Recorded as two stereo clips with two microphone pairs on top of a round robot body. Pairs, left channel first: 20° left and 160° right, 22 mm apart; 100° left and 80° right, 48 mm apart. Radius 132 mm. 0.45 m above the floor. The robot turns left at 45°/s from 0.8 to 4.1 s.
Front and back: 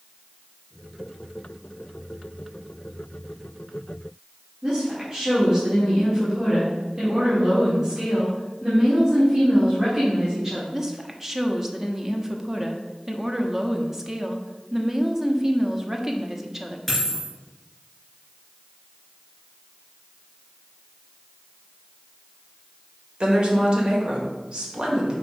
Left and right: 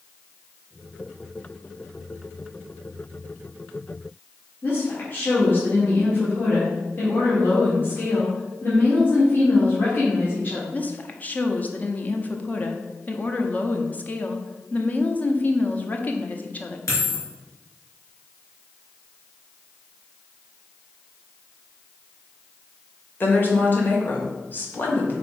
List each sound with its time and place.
4.6 s a woman speaking: 135° left, 2 m
10.7 s a woman speaking: 125° left, 1.1 m
16.9 s a dropped coin: 110° left, 3 m
23.2 s a woman speaking: 150° left, 1.9 m